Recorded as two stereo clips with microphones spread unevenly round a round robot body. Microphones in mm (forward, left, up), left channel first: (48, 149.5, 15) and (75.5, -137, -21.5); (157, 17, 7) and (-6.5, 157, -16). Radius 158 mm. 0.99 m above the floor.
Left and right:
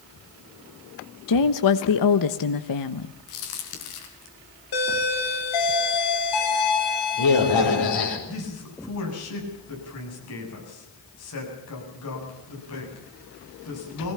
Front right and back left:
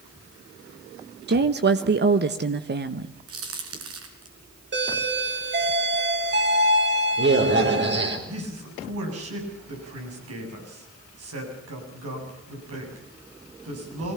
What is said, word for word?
James was the oldest in the family. This is a poor sheep the prince gave us, said God the pig. The slow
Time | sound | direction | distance
1.3 | a woman speaking | 115° left | 1.1 m
3.3 | a crack | 130° left | 4.5 m
4.7 | a doorbell | 110° left | 4.5 m
8.3 | a man speaking | 145° left | 8 m